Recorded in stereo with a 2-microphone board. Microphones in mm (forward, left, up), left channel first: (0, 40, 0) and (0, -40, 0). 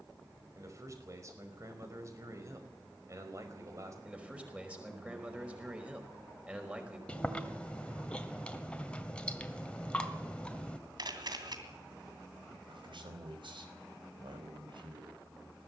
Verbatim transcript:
In the first place, my grandmother is very ill, and unlikely to last. In the first place, my grandmother is very ill, and unlikely. For some weeks, I won't be here.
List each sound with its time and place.
0.6 s a man speaking: 40° right (ahead or behind), 5 m
4.0 s a man speaking: 15° right (ahead or behind), 5 m
7.1 s chewing: 15° left (ahead or behind), 1.7 m
11.0 s a camera shutter: 60° right (ahead or behind), 2.5 m
12.7 s a man speaking: 80° right, 4.5 m